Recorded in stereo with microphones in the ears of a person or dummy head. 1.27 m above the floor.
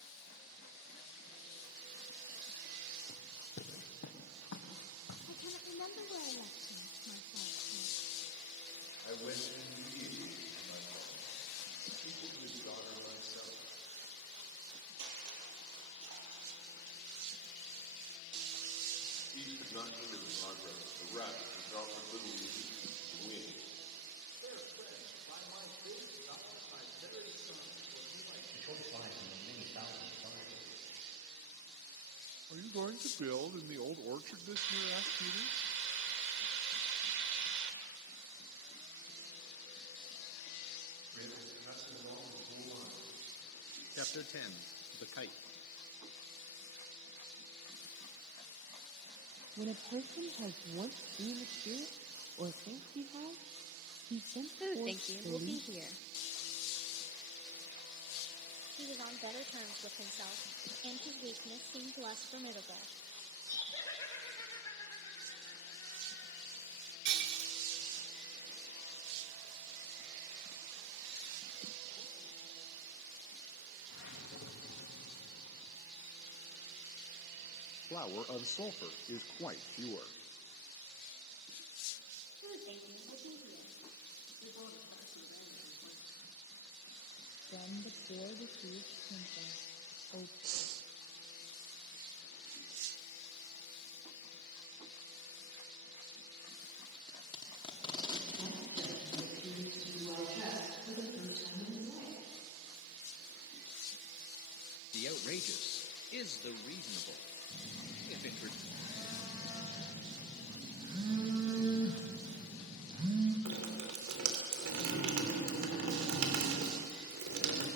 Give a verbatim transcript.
I cannot remember where I left him, my father. I went immediately to my mother. Speak with his daughter myself. He could not hear the progress. The rats which offered little resistance to the wind. Fair friend, by my faith, thou art my very son, for he might be short life in the many thousand times. Are you going to build in the old orchard this year? Asked Peter. Chapter ten, The Kite. When a person has once seen a spirit, or thinks he has, he sends food, thank you, will be here. He was on better terms with himself, and his weakness seemed less formidable. Flour of sulfur is quite pure. Then the poor receives simple, hope. The outrageous is the reasonable. If interested.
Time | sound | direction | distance
3.1 | footsteps | 45° left (ahead or behind) | 3.5 m
5.3 | a woman speaking | 75° left (ahead or behind) | 0.7 m
9.0 | a man speaking | 60° left (ahead or behind) | 5.5 m
15.0 | crushing | 80° right | 5.5 m
19.3 | a man speaking | 15° left (ahead or behind) | 2.5 m
24.4 | a man speaking | 60° right (ahead or behind) | 4.5 m
28.5 | a man speaking | 50° right (ahead or behind) | 5.5 m
32.5 | a man speaking | 60° right (ahead or behind) | 0.6 m
34.5 | a hiss | 75° right (ahead or behind) | 2.5 m
41.1 | a man speaking | 85° right | 7.5 m
44.0 | a man speaking | 65° left (ahead or behind) | 0.8 m
49.6 | a woman speaking | 25° right (ahead or behind) | 0.6 m
54.6 | a woman speaking | centre (ahead or behind) | 0.6 m
58.8 | a woman speaking | 20° right (ahead or behind) | 0.6 m
63.5 | laughter | 15° left (ahead or behind) | 5.5 m
67.0 | breaking glass | 65° right (ahead or behind) | 1.7 m
73.9 | a whoosh | 60° left (ahead or behind) | 1.6 m
77.9 | a man speaking | 15° left (ahead or behind) | 0.6 m
82.4 | a woman speaking | 55° right (ahead or behind) | 3.5 m
84.4 | a woman speaking | 80° left | 2 m
87.5 | a woman speaking | 40° left (ahead or behind) | 0.9 m
90.4 | breathing | 80° right | 0.7 m
96.9 | tape being pulled | 25° left (ahead or behind) | 2 m
98.4 | a woman speaking | 15° right (ahead or behind) | 9.5 m
104.9 | a man speaking | 50° left (ahead or behind) | 1.0 m
107.5 | a phone buzzing | 25° right (ahead or behind) | 4 m
113.5 | dripping | 85° right | 4 m